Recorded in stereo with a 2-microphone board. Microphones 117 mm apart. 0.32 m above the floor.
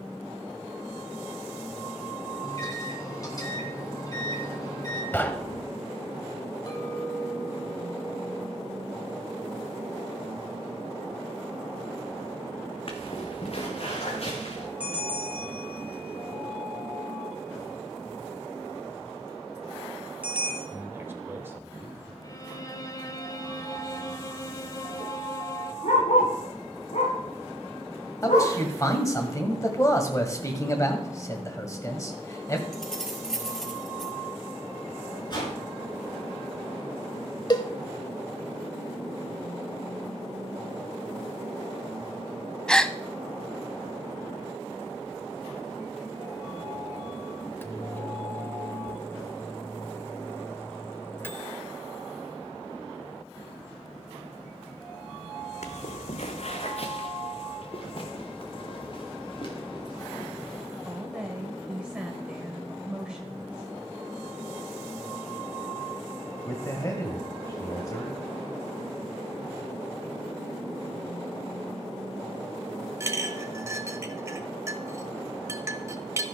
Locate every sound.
2.4 s a microwave: 30° left (ahead or behind), 3 m
5.1 s knocking: 15° left (ahead or behind), 0.9 m
6.7 s a clink: 30° left (ahead or behind), 2.5 m
12.9 s footsteps: 50° left (ahead or behind), 1.7 m; by 14.7 s 60° left (ahead or behind), 3.5 m
14.8 s a bell: 10° right (ahead or behind), 1.5 m
20.7 s a man speaking: 20° right (ahead or behind), 1.2 m
22.2 s a violin: 35° left (ahead or behind), 0.9 m
25.8 s a dog barking: 85° left, 5.5 m
28.2 s a man speaking: 25° left (ahead or behind), 1.8 m
32.7 s keys jangling: 5° left (ahead or behind), 5.5 m
35.3 s a whoosh: 40° left (ahead or behind), 4.5 m
37.5 s a cowbell: 35° left (ahead or behind), 0.8 m
42.7 s a gasp: 5° left (ahead or behind), 0.5 m
47.4 s a microwave: 20° left (ahead or behind), 0.7 m
55.6 s footsteps: 70° left (ahead or behind), 0.9 m; by 60.6 s 45° left (ahead or behind), 4.5 m
60.9 s a woman speaking: 10° right (ahead or behind), 1.0 m
66.5 s a man speaking: 30° left (ahead or behind), 1.1 m
73.0 s a clink: 25° right (ahead or behind), 1.1 m